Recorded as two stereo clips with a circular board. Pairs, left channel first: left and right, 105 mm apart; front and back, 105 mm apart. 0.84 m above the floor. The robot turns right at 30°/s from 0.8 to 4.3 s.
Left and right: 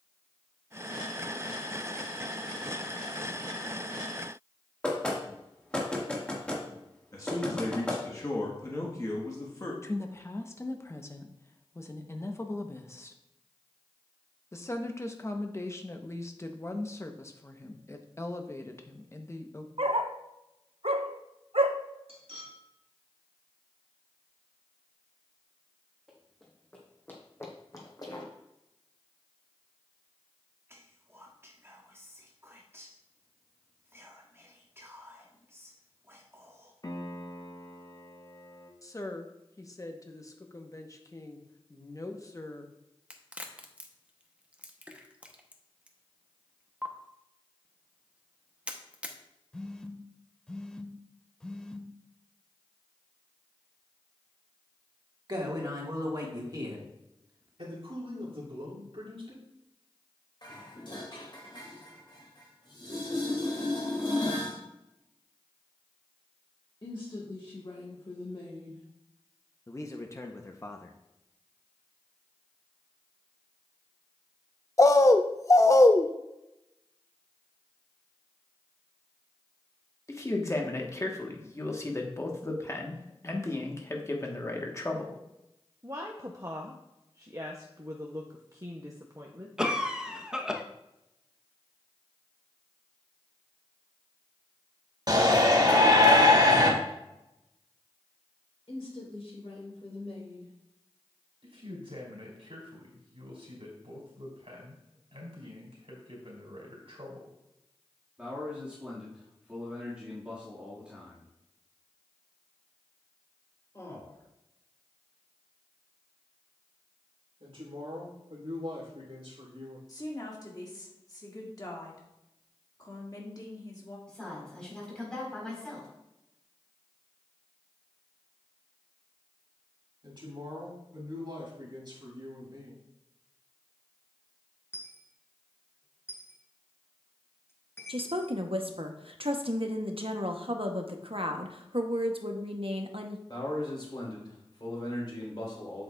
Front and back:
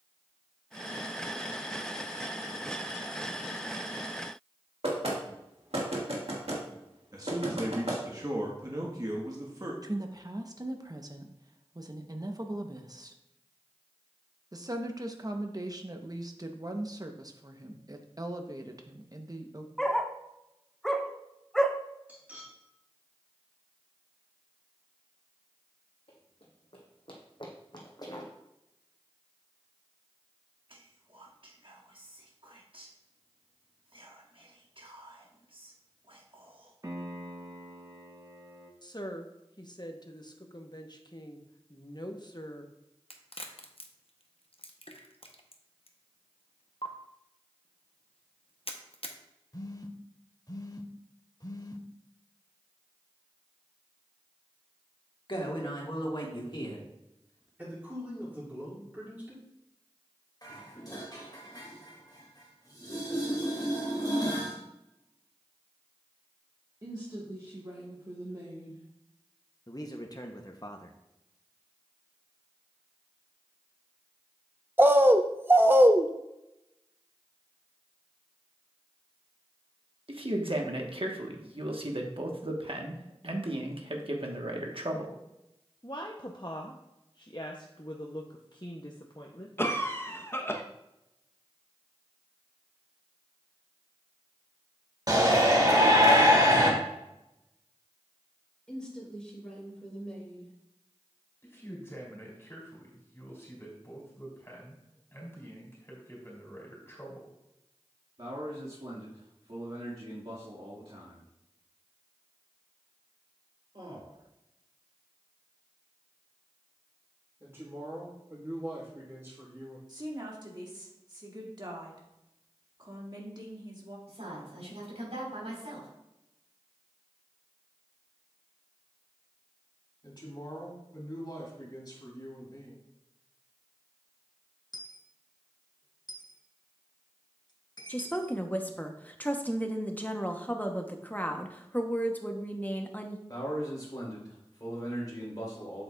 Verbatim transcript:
As soon as they reached the shore, Pinocchio was the first. Between the past and the present was an ineffable abyss. The senator's commendation at least did one service for him. It elevated him in the... Sir, he said to the Skookumbench king, no, sir. Go, and I will await you here. And the cooling of the globe produced it? Instantly she rang for the maid. Louisa returned with her father. Oh, oh! If you examine it carefully, you will see that both the pen and the ink have given the writer trouble. Why, Papa? She asked with a look of keen disappointment. Instantly she rang for the maid. If you examine it carefully, you will see that both the pen and the ink have given the writer trouble. Bower is splendid, full of energy and bustle all the time. Ah. And tomorrow, a new life begins for you. Soon after this, Sigurd died, commending his wife. Besides, I should have to come back by myself. And tomorrow, a new life begins for you and me. She spoke in a whisper, trusting that in the general hubbub of the crowd, her words would remain un- Bowers is splendid, full of energy and bustle all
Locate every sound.
4.8 s knocking: 170° left, 1.6 m
7.1 s a man speaking: 135° left, 1.1 m
9.8 s a woman speaking: 140° left, 0.8 m
14.5 s a woman speaking: 140° left, 0.8 m
19.8 s a dog barking: 85° right, 0.6 m
22.1 s cutlery clinking: 105° right, 3 m
26.1 s running footsteps: 5° right, 2.0 m; by 28.3 s 50° left, 2 m
30.7 s whispering: 155° right, 1.8 m
36.8 s a piano: 130° left, 0.8 m
38.8 s a woman speaking: 40° left, 0.9 m
43.1 s a crack: 15° right, 0.8 m
49.5 s a phone buzzing: 10° left, 0.6 m
55.3 s a man speaking: 40° right, 1.6 m
57.6 s a man speaking: 110° right, 2.5 m
60.4 s dishes clattering: 50° left, 2 m
66.8 s a woman speaking: 125° left, 1.4 m
69.7 s a man speaking: 40° left, 0.7 m
74.8 s a bird: 125° left, 0.5 m
80.1 s a man speaking: 150° left, 1.2 m
85.8 s a woman speaking: 40° right, 0.7 m
89.6 s a cough: 15° right, 0.7 m
95.1 s a shout: 135° right, 2 m
98.7 s a woman speaking: 80° left, 3.5 m
101.4 s a man speaking: 70° right, 3 m
108.2 s a man speaking: 165° right, 1.7 m
113.7 s a man speaking: 145° left, 3 m
117.4 s a woman speaking: 115° right, 3 m
119.9 s a woman speaking: 135° left, 1.7 m
124.1 s a woman speaking: 170° left, 4 m
130.0 s a woman speaking: 50° right, 2.5 m
134.7 s a dropped coin: 30° left, 1.2 m
137.9 s a woman speaking: 75° right, 0.8 m
143.3 s a man speaking: 50° left, 3 m